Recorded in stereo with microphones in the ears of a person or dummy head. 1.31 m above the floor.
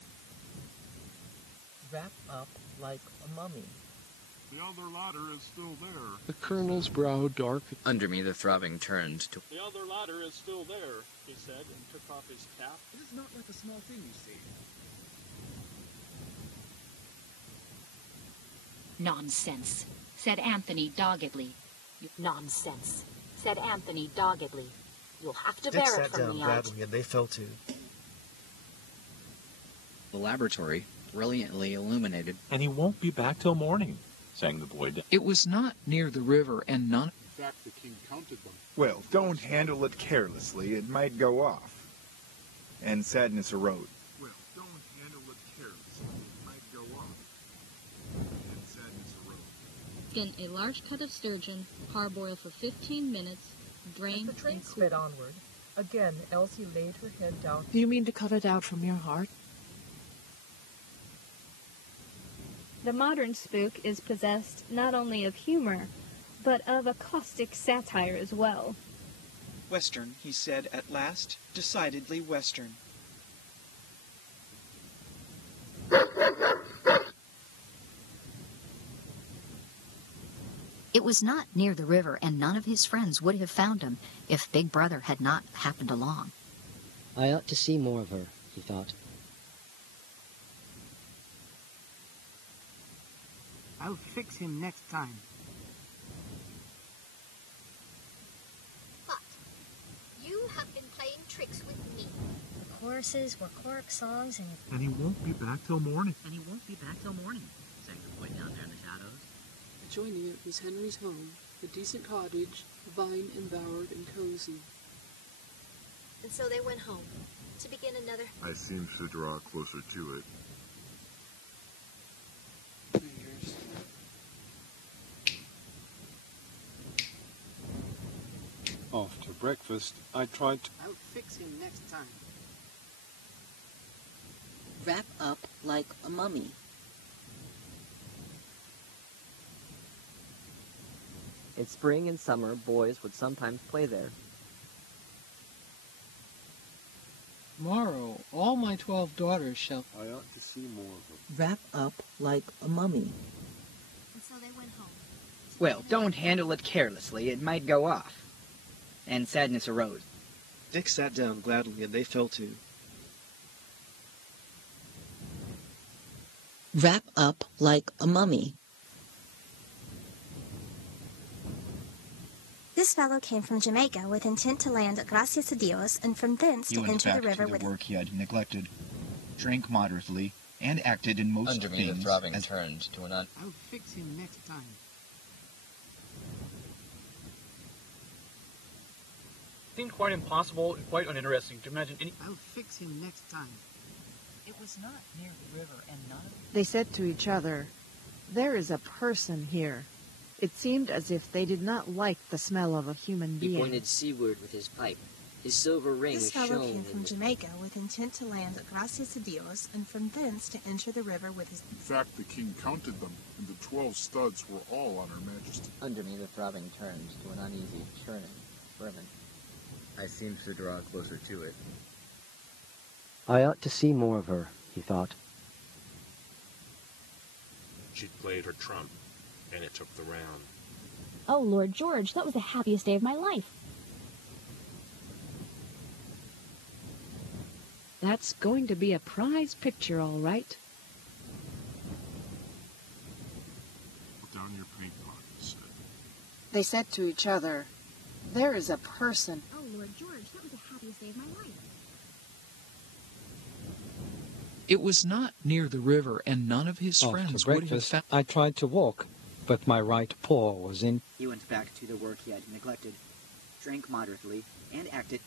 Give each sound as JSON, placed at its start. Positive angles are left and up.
{"t": 1.8, "sound": "a woman speaking", "side_deg": -10}
{"t": 4.5, "sound": "a man speaking", "side_deg": -20}
{"t": 6.3, "sound": "a woman speaking", "side_deg": -5}
{"t": 7.8, "sound": "a man speaking", "side_deg": 65}
{"t": 9.5, "sound": "a man speaking", "side_deg": -35}
{"t": 12.9, "sound": "a woman speaking", "side_deg": 65}
{"t": 19.0, "sound": "a woman speaking", "side_deg": -55}
{"t": 22.2, "sound": "a woman speaking", "side_deg": 25}
{"t": 25.7, "sound": "a man speaking", "side_deg": 60}
{"t": 27.7, "sound": "a snare drum", "side_deg": -70}
{"t": 30.1, "sound": "a man speaking", "side_deg": 50}
{"t": 32.5, "sound": "a man speaking", "side_deg": 30}
{"t": 35.1, "sound": "a woman speaking", "side_deg": 60}
{"t": 37.2, "sound": "a man speaking", "side_deg": -50}
{"t": 38.8, "sound": "a man speaking", "side_deg": -45}
{"t": 44.2, "sound": "a man speaking", "side_deg": -90}
{"t": 50.1, "sound": "a woman speaking", "side_deg": -25}
{"t": 54.1, "sound": "a woman speaking", "side_deg": -80}
{"t": 57.7, "sound": "a woman speaking", "side_deg": 55}
{"t": 62.8, "sound": "a woman speaking", "side_deg": 40}
{"t": 69.7, "sound": "a man speaking", "side_deg": 50}
{"t": 75.9, "sound": "a dog barking", "side_deg": 15}
{"t": 80.9, "sound": "a woman speaking", "side_deg": 75}
{"t": 87.2, "sound": "a man speaking", "side_deg": -35}
{"t": 93.8, "sound": "a man speaking", "side_deg": -10}
{"t": 99.1, "sound": "a woman speaking", "side_deg": 85}
{"t": 102.6, "sound": "a woman speaking", "side_deg": 70}
{"t": 104.7, "sound": "a man speaking", "side_deg": 85}
{"t": 106.2, "sound": "a man speaking", "side_deg": -70}
{"t": 109.8, "sound": "a woman speaking", "side_deg": -65}
{"t": 116.2, "sound": "a woman speaking", "side_deg": 75}
{"t": 118.4, "sound": "a man speaking", "side_deg": -15}
{"t": 122.9, "sound": "a finger snap", "side_deg": 45}
{"t": 128.9, "sound": "a man speaking", "side_deg": -40}
{"t": 130.8, "sound": "a man speaking", "side_deg": -70}
{"t": 134.8, "sound": "a woman speaking", "side_deg": -65}
{"t": 141.6, "sound": "a man speaking", "side_deg": -80}
{"t": 147.6, "sound": "a woman speaking", "side_deg": 35}
{"t": 149.9, "sound": "a man speaking", "side_deg": 15}
{"t": 151.3, "sound": "a woman speaking", "side_deg": -55}
{"t": 154.1, "sound": "a woman speaking", "side_deg": 70}
{"t": 155.6, "sound": "a man speaking", "side_deg": -5}
{"t": 160.7, "sound": "a man speaking", "side_deg": -55}
{"t": 166.7, "sound": "a woman speaking", "side_deg": -40}
{"t": 172.8, "sound": "a woman speaking", "side_deg": 65}
{"t": 176.7, "sound": "a man speaking", "side_deg": -40}
{"t": 181.5, "sound": "a man speaking", "side_deg": 25}
{"t": 183.4, "sound": "a man speaking", "side_deg": 65}
{"t": 189.8, "sound": "a man speaking", "side_deg": -5}
{"t": 192.2, "sound": "a man speaking", "side_deg": 80}
{"t": 194.5, "sound": "a woman speaking", "side_deg": 40}
{"t": 196.5, "sound": "a woman speaking", "side_deg": -15}
{"t": 203.4, "sound": "a man speaking", "side_deg": 85}
{"t": 206.1, "sound": "a woman speaking", "side_deg": 80}
{"t": 211.7, "sound": "a man speaking", "side_deg": 70}
{"t": 215.8, "sound": "a man speaking", "side_deg": -25}
{"t": 220.0, "sound": "a man speaking", "side_deg": 20}
{"t": 223.3, "sound": "a man speaking", "side_deg": 0}
{"t": 227.9, "sound": "a man speaking", "side_deg": 75}
{"t": 231.3, "sound": "a woman speaking", "side_deg": -35}
{"t": 238.0, "sound": "a woman speaking", "side_deg": 50}
{"t": 244.2, "sound": "a man speaking", "side_deg": -90}
{"t": 246.5, "sound": "a woman speaking", "side_deg": 20}
{"t": 249.5, "sound": "a woman speaking", "side_deg": 50}
{"t": 254.7, "sound": "a woman speaking", "side_deg": -45}
{"t": 257.0, "sound": "a man speaking", "side_deg": 25}
{"t": 261.2, "sound": "a man speaking", "side_deg": -60}